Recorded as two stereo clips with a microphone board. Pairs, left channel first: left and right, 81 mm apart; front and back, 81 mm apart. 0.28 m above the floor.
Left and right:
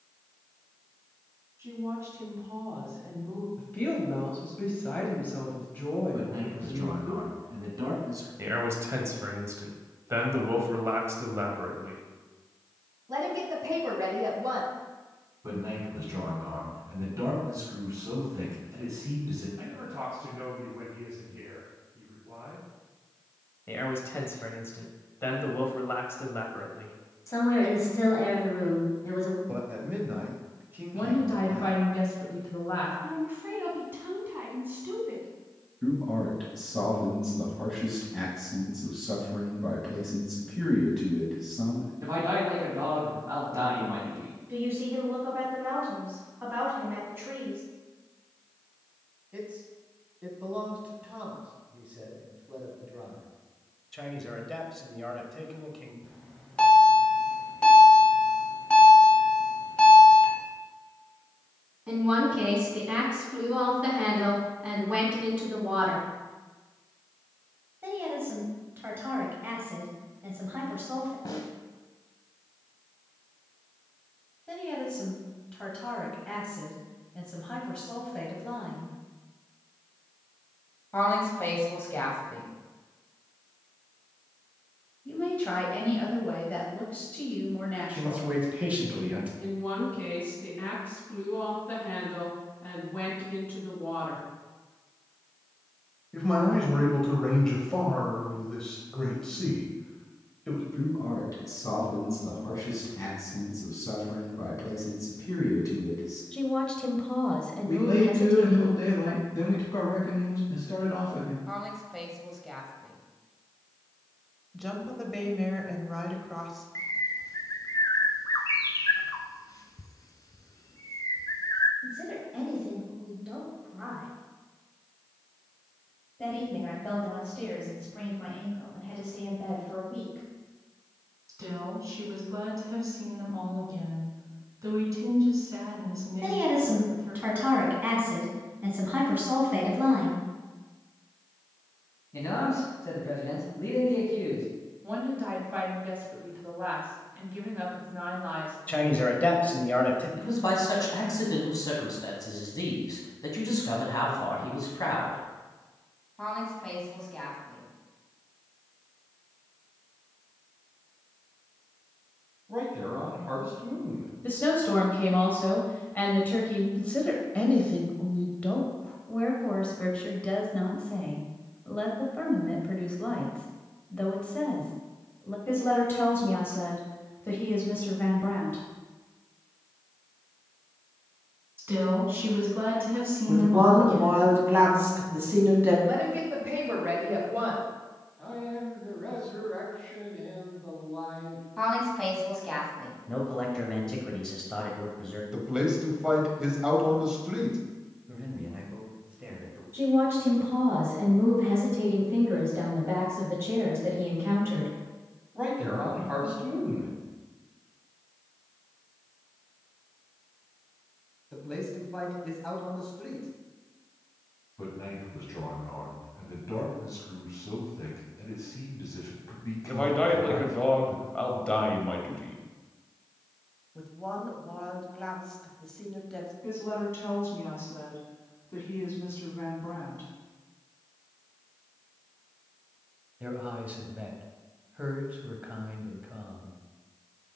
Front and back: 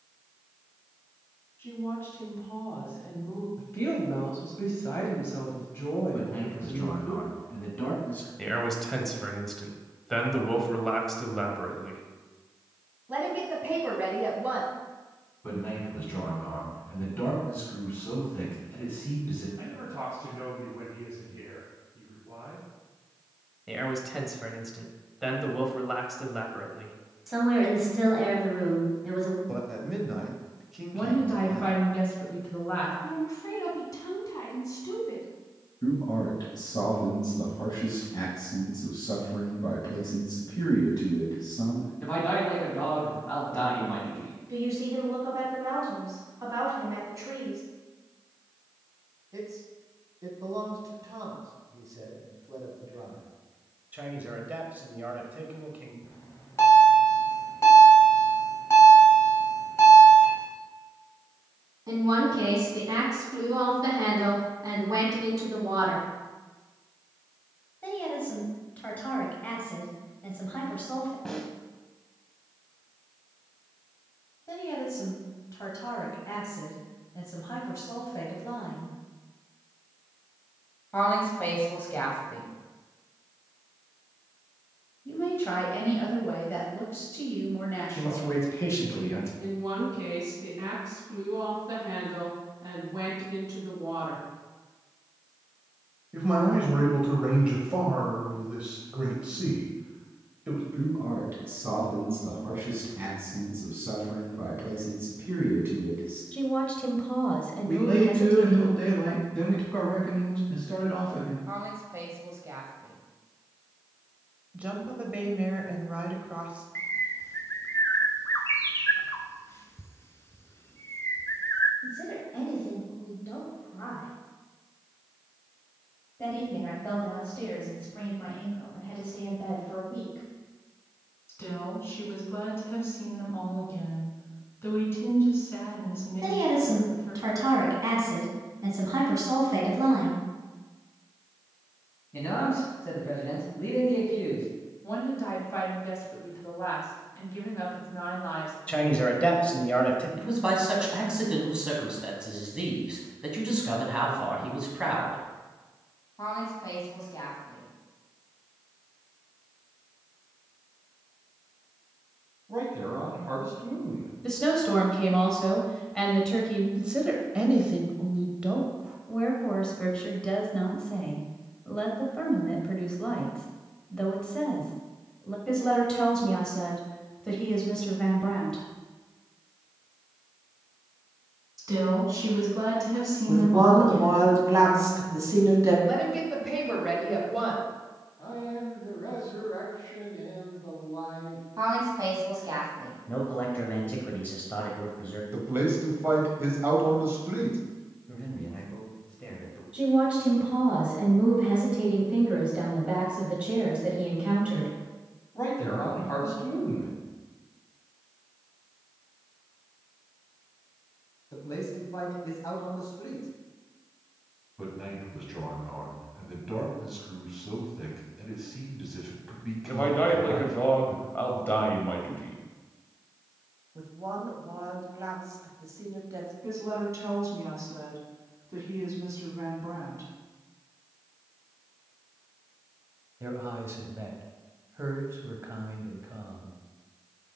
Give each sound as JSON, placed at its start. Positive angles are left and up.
{"t": 1.6, "sound": "a woman speaking", "azimuth_deg": -55, "distance_m": 2.5}
{"t": 3.6, "sound": "a woman speaking", "azimuth_deg": 35, "distance_m": 1.1}
{"t": 6.1, "sound": "a man speaking", "azimuth_deg": -65, "distance_m": 1.8}
{"t": 8.4, "sound": "a man speaking", "azimuth_deg": -85, "distance_m": 1.1}
{"t": 13.1, "sound": "a woman speaking", "azimuth_deg": -115, "distance_m": 1.8}
{"t": 15.4, "sound": "a man speaking", "azimuth_deg": -70, "distance_m": 2.5}
{"t": 19.6, "sound": "a man speaking", "azimuth_deg": -150, "distance_m": 3.0}
{"t": 23.7, "sound": "a man speaking", "azimuth_deg": 90, "distance_m": 1.0}
{"t": 27.3, "sound": "a woman speaking", "azimuth_deg": 95, "distance_m": 1.9}
{"t": 29.5, "sound": "a man speaking", "azimuth_deg": -95, "distance_m": 1.1}
{"t": 30.9, "sound": "a woman speaking", "azimuth_deg": 65, "distance_m": 3.0}
{"t": 33.0, "sound": "a woman speaking", "azimuth_deg": -30, "distance_m": 1.8}
{"t": 35.8, "sound": "a man speaking", "azimuth_deg": 5, "distance_m": 1.7}
{"t": 42.0, "sound": "a man speaking", "azimuth_deg": -70, "distance_m": 2.5}
{"t": 44.5, "sound": "a woman speaking", "azimuth_deg": -145, "distance_m": 2.5}
{"t": 49.3, "sound": "a man speaking", "azimuth_deg": -155, "distance_m": 1.8}
{"t": 53.9, "sound": "a man speaking", "azimuth_deg": 165, "distance_m": 0.9}
{"t": 56.0, "sound": "a bell", "azimuth_deg": 20, "distance_m": 1.4}
{"t": 61.9, "sound": "a woman speaking", "azimuth_deg": -155, "distance_m": 2.5}
{"t": 67.8, "sound": "a woman speaking", "azimuth_deg": -55, "distance_m": 1.7}
{"t": 71.2, "sound": "a snare drum", "azimuth_deg": 80, "distance_m": 0.6}
{"t": 74.5, "sound": "a woman speaking", "azimuth_deg": 20, "distance_m": 1.3}
{"t": 80.9, "sound": "a woman speaking", "azimuth_deg": 50, "distance_m": 1.5}
{"t": 85.0, "sound": "a woman speaking", "azimuth_deg": 35, "distance_m": 1.3}
{"t": 87.9, "sound": "a man speaking", "azimuth_deg": -25, "distance_m": 1.6}
{"t": 89.4, "sound": "a woman speaking", "azimuth_deg": 150, "distance_m": 2.0}
{"t": 96.1, "sound": "a man speaking", "azimuth_deg": 155, "distance_m": 1.3}
{"t": 100.7, "sound": "a man speaking", "azimuth_deg": 125, "distance_m": 2.5}
{"t": 106.3, "sound": "a woman speaking", "azimuth_deg": 35, "distance_m": 0.9}
{"t": 107.7, "sound": "a man speaking", "azimuth_deg": 75, "distance_m": 1.6}
{"t": 111.5, "sound": "a woman speaking", "azimuth_deg": 180, "distance_m": 1.1}
{"t": 114.5, "sound": "a woman speaking", "azimuth_deg": 175, "distance_m": 0.9}
{"t": 116.8, "sound": "a bird", "azimuth_deg": 55, "distance_m": 0.6}
{"t": 121.8, "sound": "a woman speaking", "azimuth_deg": -15, "distance_m": 1.5}
{"t": 126.2, "sound": "a woman speaking", "azimuth_deg": 40, "distance_m": 1.7}
{"t": 131.3, "sound": "a woman speaking", "azimuth_deg": -55, "distance_m": 2.5}
{"t": 136.2, "sound": "a woman speaking", "azimuth_deg": -150, "distance_m": 2.5}
{"t": 142.1, "sound": "a man speaking", "azimuth_deg": 50, "distance_m": 2.5}
{"t": 144.8, "sound": "a woman speaking", "azimuth_deg": -35, "distance_m": 2.0}
{"t": 148.7, "sound": "a man speaking", "azimuth_deg": 50, "distance_m": 1.0}
{"t": 150.2, "sound": "a man speaking", "azimuth_deg": 105, "distance_m": 1.8}
{"t": 156.2, "sound": "a woman speaking", "azimuth_deg": 15, "distance_m": 2.0}
{"t": 162.5, "sound": "a man speaking", "azimuth_deg": -140, "distance_m": 2.5}
{"t": 164.2, "sound": "a woman speaking", "azimuth_deg": 75, "distance_m": 1.0}
{"t": 166.8, "sound": "a woman speaking", "azimuth_deg": 125, "distance_m": 1.0}
{"t": 169.1, "sound": "a woman speaking", "azimuth_deg": 50, "distance_m": 1.1}
{"t": 175.5, "sound": "a woman speaking", "azimuth_deg": 70, "distance_m": 1.2}
{"t": 181.6, "sound": "a woman speaking", "azimuth_deg": -150, "distance_m": 2.5}
{"t": 183.3, "sound": "a woman speaking", "azimuth_deg": -145, "distance_m": 1.7}
{"t": 185.8, "sound": "a woman speaking", "azimuth_deg": -90, "distance_m": 1.7}
{"t": 188.2, "sound": "a man speaking", "azimuth_deg": 10, "distance_m": 2.0}
{"t": 191.6, "sound": "a woman speaking", "azimuth_deg": 175, "distance_m": 2.0}
{"t": 193.1, "sound": "a man speaking", "azimuth_deg": 20, "distance_m": 1.0}
{"t": 195.3, "sound": "a man speaking", "azimuth_deg": -165, "distance_m": 1.2}
{"t": 198.1, "sound": "a man speaking", "azimuth_deg": -45, "distance_m": 1.5}
{"t": 199.7, "sound": "a woman speaking", "azimuth_deg": -115, "distance_m": 1.8}
{"t": 205.3, "sound": "a man speaking", "azimuth_deg": -25, "distance_m": 2.0}
{"t": 211.3, "sound": "a man speaking", "azimuth_deg": 10, "distance_m": 1.3}
{"t": 214.6, "sound": "a man speaking", "azimuth_deg": 95, "distance_m": 1.9}
{"t": 219.7, "sound": "a man speaking", "azimuth_deg": 30, "distance_m": 1.0}
{"t": 223.8, "sound": "a woman speaking", "azimuth_deg": 170, "distance_m": 1.2}
{"t": 226.4, "sound": "a woman speaking", "azimuth_deg": 140, "distance_m": 2.0}
{"t": 233.2, "sound": "a man speaking", "azimuth_deg": -150, "distance_m": 1.1}